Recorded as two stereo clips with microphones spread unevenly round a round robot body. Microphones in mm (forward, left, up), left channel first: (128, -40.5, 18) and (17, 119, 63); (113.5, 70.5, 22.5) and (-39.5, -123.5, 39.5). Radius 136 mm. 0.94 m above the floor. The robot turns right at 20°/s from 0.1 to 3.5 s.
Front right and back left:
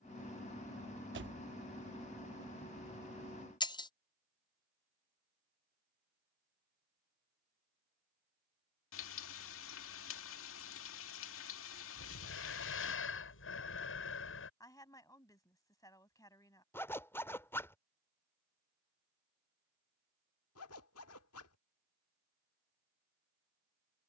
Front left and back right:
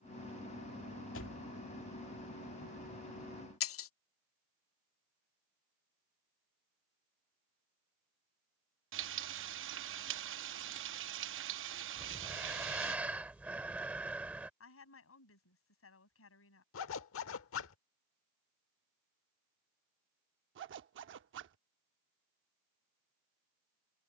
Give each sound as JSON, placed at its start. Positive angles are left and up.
{"t": 1.1, "sound": "a door slam", "azimuth_deg": 95}
{"t": 3.6, "sound": "breaking glass", "azimuth_deg": 20}
{"t": 8.9, "sound": "frying", "azimuth_deg": -90}
{"t": 12.0, "sound": "breathing", "azimuth_deg": -45}
{"t": 14.6, "sound": "a woman speaking", "azimuth_deg": 20}
{"t": 16.7, "sound": "a zipper", "azimuth_deg": 35}
{"t": 20.6, "sound": "a zipper", "azimuth_deg": -95}